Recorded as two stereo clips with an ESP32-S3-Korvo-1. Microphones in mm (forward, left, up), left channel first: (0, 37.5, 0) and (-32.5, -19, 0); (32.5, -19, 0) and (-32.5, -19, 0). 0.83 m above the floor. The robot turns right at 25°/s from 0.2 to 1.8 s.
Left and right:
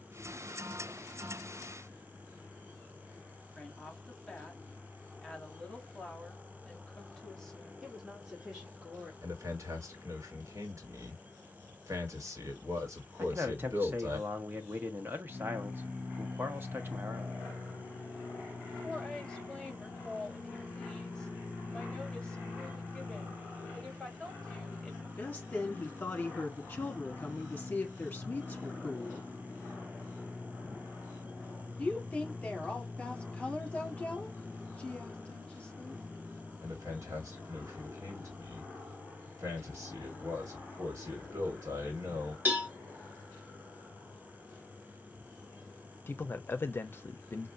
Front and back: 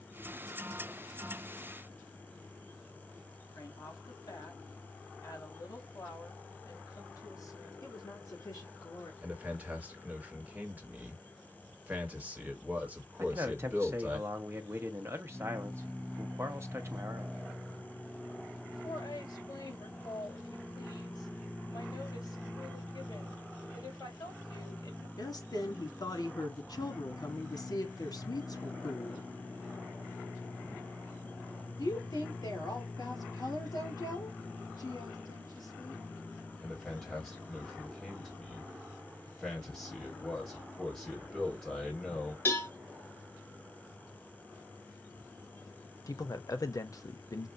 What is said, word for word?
Drain off the fat, add a little flour, and cook to a simmer. It was not sufficient glory. And a fantastic notion came to me. Fantasy it was, of course. I cannot attempt built, to say I... how long we had waited in utter silence when Quarles touched my arm. Before I explain, recall, if you please, my notice was given, and if I help you, it... Just then he thought he heard the children coming to see if their sweets were cool. Do you think they're all fast colors, old Jello? She asked anxiously. And a fantastic notion came to me. Fantasy it was, of course, he had built, I know. People have evidently been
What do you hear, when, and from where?
3.5 s a woman speaking: 20° right, 2.0 m
7.8 s a woman speaking: 40° right, 1.7 m
9.2 s a man speaking: 120° right, 1.4 m
13.2 s a man speaking: 160° right, 0.8 m
18.7 s a woman speaking: 20° right, 4 m
25.2 s a woman speaking: straight ahead, 1.4 m
31.8 s a woman speaking: 15° right, 2.5 m
36.6 s a man speaking: 75° right, 1.6 m
42.5 s a cowbell: 60° right, 1.6 m
46.1 s a man speaking: 10° left, 0.6 m